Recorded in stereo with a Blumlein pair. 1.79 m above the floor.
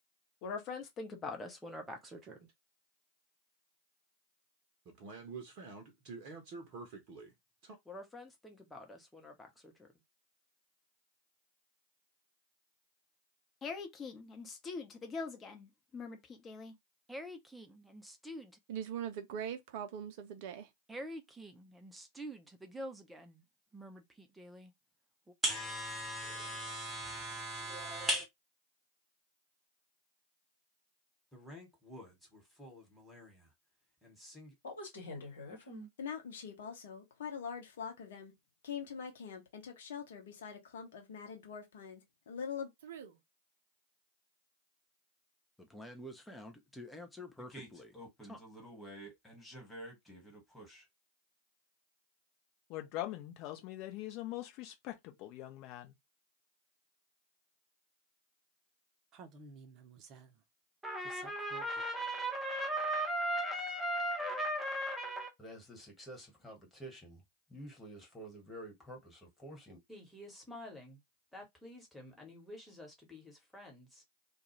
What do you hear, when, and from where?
0.4 s a woman speaking: 45° left, 1.0 m; by 2.5 s 35° right, 0.8 m
4.8 s a man speaking: 40° right, 0.7 m
7.8 s a woman speaking: 5° left, 0.8 m
13.6 s a woman speaking: 25° left, 0.8 m
17.1 s a woman speaking: 5° right, 0.6 m
18.7 s a woman speaking: 50° right, 0.6 m
20.9 s a woman speaking: 10° right, 0.6 m
25.4 s a buzzer: 10° right, 0.8 m
31.3 s a man speaking: 5° right, 1.3 m
34.6 s a woman speaking: 65° left, 1.3 m
36.0 s a woman speaking: 60° left, 0.9 m
42.8 s a woman speaking: 60° right, 0.6 m
45.6 s a man speaking: 5° left, 0.5 m
47.4 s a man speaking: 5° left, 1.4 m
52.7 s a woman speaking: 40° left, 0.6 m
59.1 s a woman speaking: 35° right, 0.6 m
60.8 s a trumpet: 10° right, 0.7 m
65.4 s a man speaking: 10° left, 1.3 m
69.9 s a woman speaking: straight ahead, 1.1 m